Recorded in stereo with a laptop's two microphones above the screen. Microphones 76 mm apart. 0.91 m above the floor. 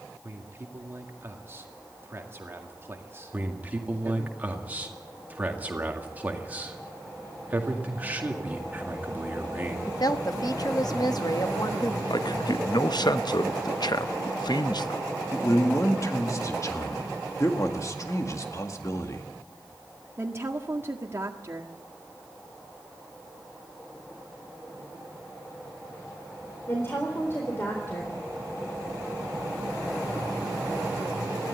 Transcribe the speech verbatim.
When people like us, threats are out of place. When people like us, threats are out of place. Everything should be impeccably arranged. He felt the featureless misery of one who... I could get no sense out of the chap who cleans them. When one turns to John, there are the strangest possibilities. Then telephone to the doctor. Then telephone to the doctor.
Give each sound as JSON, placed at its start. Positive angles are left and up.
{"t": 0.2, "sound": "a man speaking", "side_deg": -35, "distance_m": 1.8}
{"t": 3.3, "sound": "a man speaking", "side_deg": -20, "distance_m": 2.0}
{"t": 9.9, "sound": "a woman speaking", "side_deg": 60, "distance_m": 1.2}
{"t": 12.1, "sound": "a man speaking", "side_deg": 65, "distance_m": 0.8}
{"t": 15.3, "sound": "a man speaking", "side_deg": 45, "distance_m": 1.8}
{"t": 20.2, "sound": "a woman speaking", "side_deg": -35, "distance_m": 1.7}
{"t": 26.7, "sound": "a woman speaking", "side_deg": 35, "distance_m": 4.0}